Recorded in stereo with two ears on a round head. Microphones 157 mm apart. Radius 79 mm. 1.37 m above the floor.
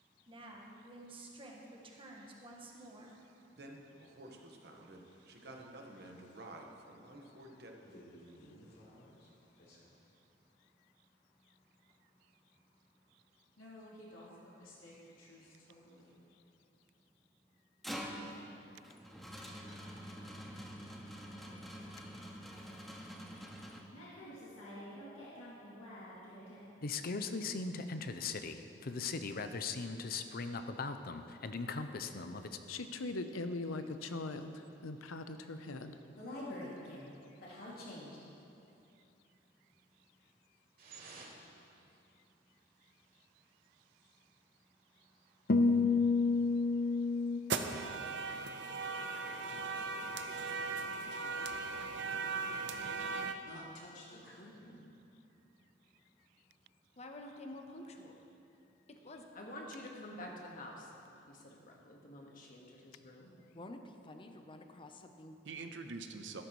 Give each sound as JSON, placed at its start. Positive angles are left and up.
{"t": 0.3, "sound": "a woman speaking", "side_deg": -30, "distance_m": 1.4}
{"t": 3.6, "sound": "a man speaking", "side_deg": -60, "distance_m": 1.2}
{"t": 7.8, "sound": "a man speaking", "side_deg": 60, "distance_m": 3.5}
{"t": 13.6, "sound": "a woman speaking", "side_deg": 85, "distance_m": 3.5}
{"t": 17.8, "sound": "a rattle", "side_deg": 0, "distance_m": 1.0}
{"t": 23.9, "sound": "a woman speaking", "side_deg": 80, "distance_m": 2.5}
{"t": 26.8, "sound": "a man speaking", "side_deg": 55, "distance_m": 0.6}
{"t": 32.7, "sound": "a woman speaking", "side_deg": 85, "distance_m": 0.7}
{"t": 36.2, "sound": "a woman speaking", "side_deg": 55, "distance_m": 3.0}
{"t": 40.8, "sound": "dripping", "side_deg": -50, "distance_m": 1.7}
{"t": 45.5, "sound": "a guitar", "side_deg": 60, "distance_m": 0.6}
{"t": 47.5, "sound": "an alarm", "side_deg": -70, "distance_m": 0.6}
{"t": 53.4, "sound": "a woman speaking", "side_deg": 75, "distance_m": 3.0}
{"t": 57.0, "sound": "a woman speaking", "side_deg": 40, "distance_m": 0.8}
{"t": 59.4, "sound": "a woman speaking", "side_deg": 50, "distance_m": 1.6}
{"t": 63.5, "sound": "a woman speaking", "side_deg": 30, "distance_m": 0.7}
{"t": 65.5, "sound": "a man speaking", "side_deg": -75, "distance_m": 0.8}